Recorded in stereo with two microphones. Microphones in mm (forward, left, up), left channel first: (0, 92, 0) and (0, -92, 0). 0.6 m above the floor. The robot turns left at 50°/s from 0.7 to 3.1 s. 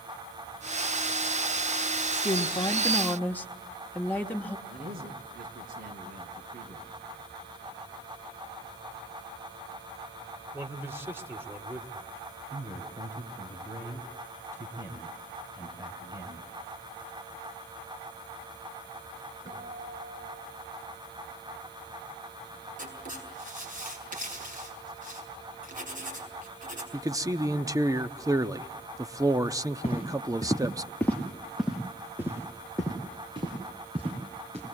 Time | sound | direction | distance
2.1 | a woman speaking | 60° left | 1.1 m
4.7 | a man speaking | 50° right (ahead or behind) | 5.5 m
10.5 | a man speaking | 10° right (ahead or behind) | 1.9 m
12.5 | a man speaking | 15° right (ahead or behind) | 3 m
19.4 | a guitar | 25° right (ahead or behind) | 9.5 m
22.8 | writing | 45° right (ahead or behind) | 6 m
26.9 | a man speaking | 20° right (ahead or behind) | 0.7 m
29.8 | footsteps | 30° left (ahead or behind) | 3 m